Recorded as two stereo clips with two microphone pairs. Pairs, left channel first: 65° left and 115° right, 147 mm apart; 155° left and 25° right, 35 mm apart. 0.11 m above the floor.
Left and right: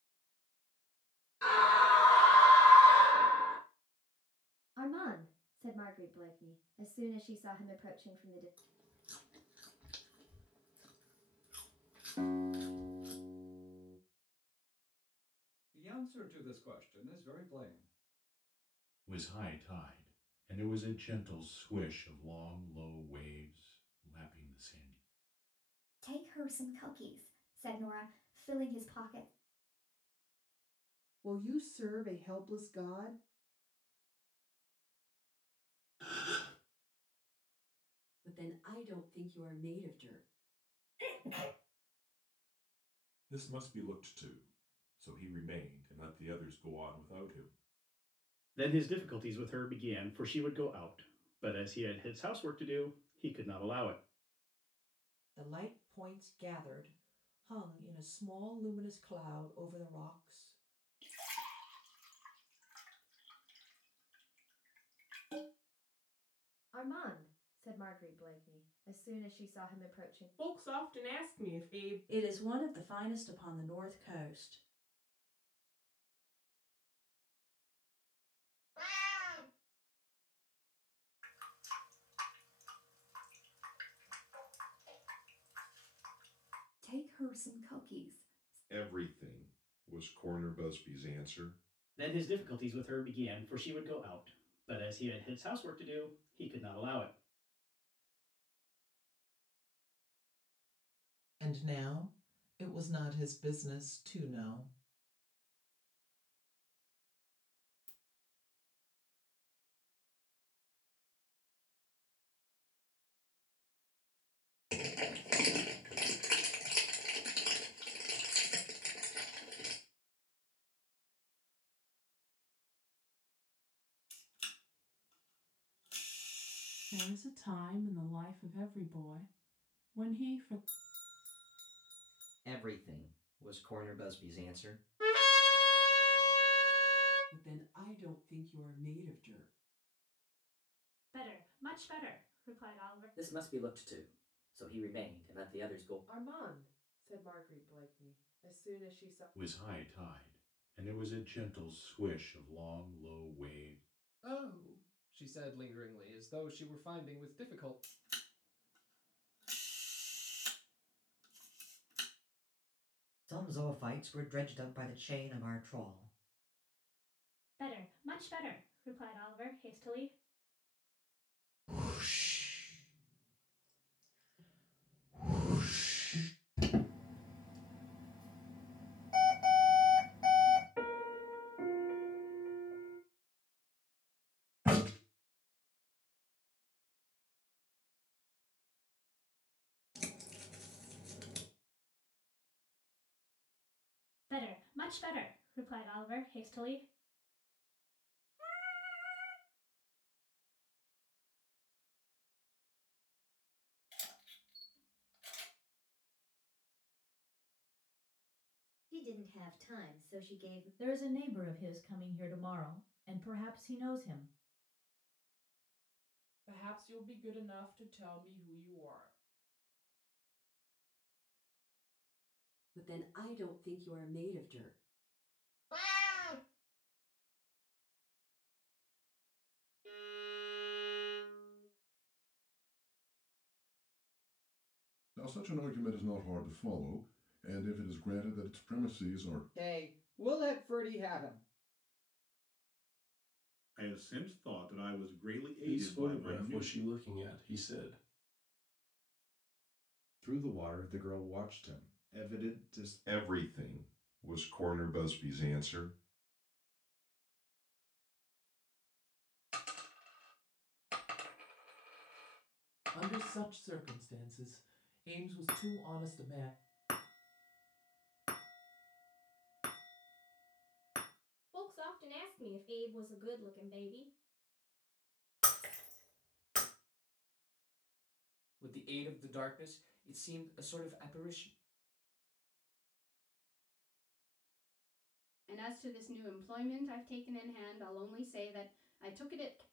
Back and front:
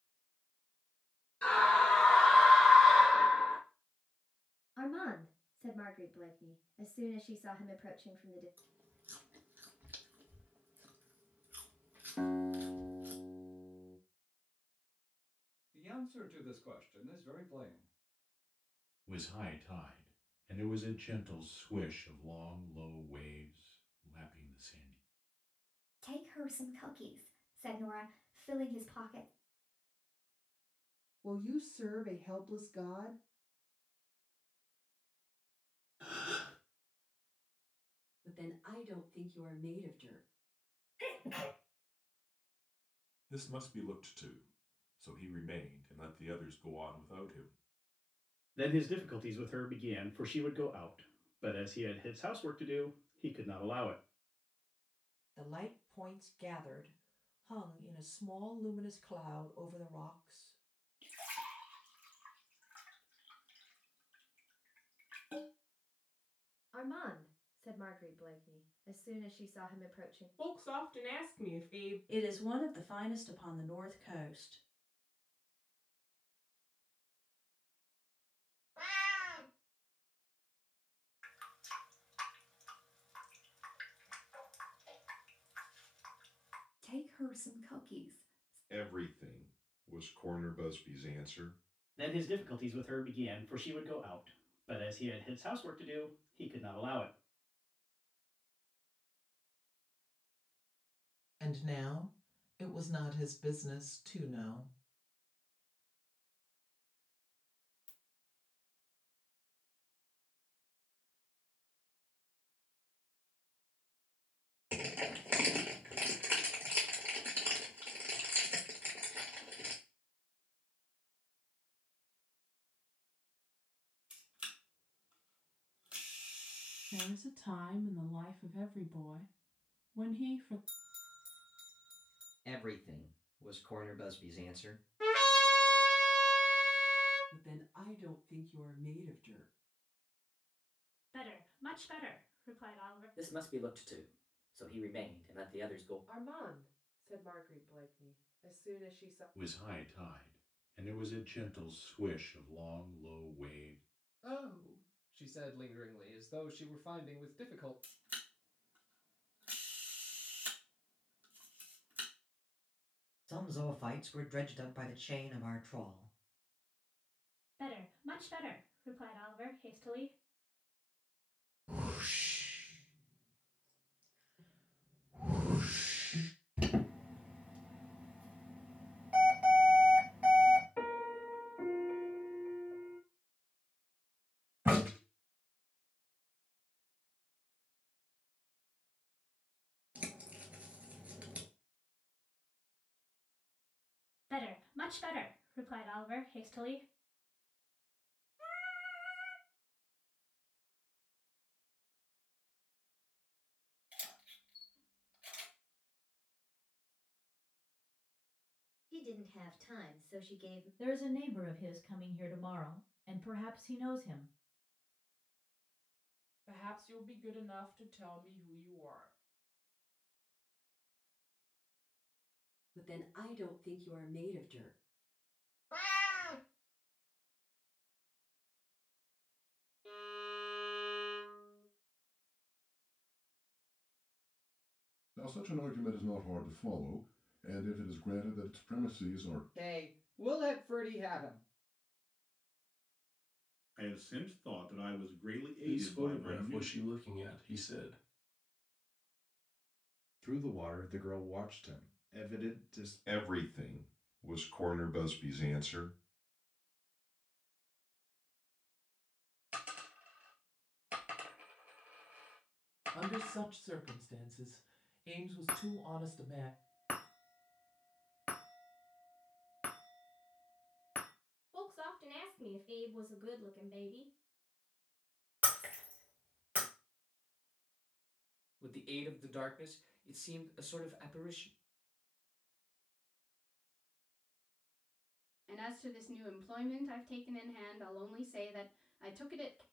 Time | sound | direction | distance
1.4 | a scream | 140° left | 1.2 m
4.8 | a woman speaking | 145° right | 1.3 m
8.6 | chewing | 35° right | 0.7 m
12.2 | a guitar | 60° right | 0.7 m
15.7 | a man speaking | 65° right | 1.8 m
19.1 | a man speaking | 15° right | 1.9 m
26.0 | a woman speaking | 25° left | 1.4 m
31.2 | a woman speaking | 50° right | 1.3 m
36.0 | a gasp | 30° right | 1.5 m
38.2 | a woman speaking | 20° right | 1.8 m
41.0 | a sneeze | 115° right | 1.9 m
43.3 | a man speaking | 110° right | 1.6 m
48.6 | a man speaking | 35° right | 1.3 m
55.4 | a woman speaking | 110° right | 1.8 m
61.0 | a splash | 35° right | 1.8 m
66.7 | a woman speaking | 45° left | 1.1 m
70.4 | a woman speaking | 135° left | 1.2 m
72.1 | a woman speaking | 150° right | 1.4 m
78.8 | a cat meowing | 35° right | 1.5 m
81.2 | a running tap | 135° right | 0.9 m
86.8 | a woman speaking | 115° right | 1.2 m
88.7 | a man speaking | 45° right | 1.4 m
92.0 | a man speaking | 60° right | 1.7 m
101.4 | a woman speaking | 110° right | 1.7 m
107.9 | a ringtone | straight ahead | 1.2 m
114.7 | crushing | 30° right | 1.2 m
124.1 | a camera shutter | 25° left | 1.1 m
126.9 | a woman speaking | 40° right | 2 m
130.7 | a bell | 15° right | 1.6 m
132.4 | a man speaking | 175° right | 1.3 m
135.0 | a trumpet | 125° right | 1.7 m
137.3 | a woman speaking | 35° right | 1.8 m
141.1 | a woman speaking | 130° right | 1.4 m
143.2 | a man speaking | 100° right | 1.6 m
146.1 | a woman speaking | 30° left | 1.4 m
149.3 | a man speaking | 60° right | 1.8 m
154.2 | a man speaking | 160° left | 1.3 m
157.8 | a camera shutter | 50° right | 1.0 m
163.3 | a man speaking | 170° right | 1.2 m
167.6 | a woman speaking | 25° right | 1.7 m
171.7 | a whoosh | 35° right | 0.5 m
176.6 | an alarm | 5° left | 1.4 m
180.8 | a piano | 170° left | 0.9 m
184.7 | a crack | 35° right | 1.5 m
189.9 | a bird | 30° right | 0.6 m
194.3 | a woman speaking | 30° left | 1.3 m
198.4 | singing | 150° right | 1.7 m
203.9 | a camera shutter | 35° right | 1.9 m
208.9 | a woman speaking | 80° right | 1.6 m
210.8 | a woman speaking | 35° right | 2.0 m
216.5 | a woman speaking | 95° right | 1.6 m
222.8 | a woman speaking | 115° left | 1.2 m
225.7 | a cat meowing | 120° left | 0.6 m
229.8 | a violin | 105° right | 1.0 m
235.2 | a man speaking | 150° left | 1.8 m
239.6 | a woman speaking | 40° left | 1.5 m
243.8 | a man speaking | 45° right | 1.1 m
245.7 | a man speaking | 90° right | 1.9 m
250.2 | a man speaking | 100° right | 1.9 m
253.1 | a man speaking | 140° right | 1.3 m
259.5 | a dropped coin | 40° right | 0.8 m
262.9 | a woman speaking | 80° left | 1.2 m
265.5 | a chime | 120° left | 0.7 m
271.5 | a woman speaking | 30° left | 1.7 m
275.4 | breaking glass | 20° right | 1.3 m
278.6 | a man speaking | 50° left | 1.1 m
285.5 | a woman speaking | 55° right | 1.8 m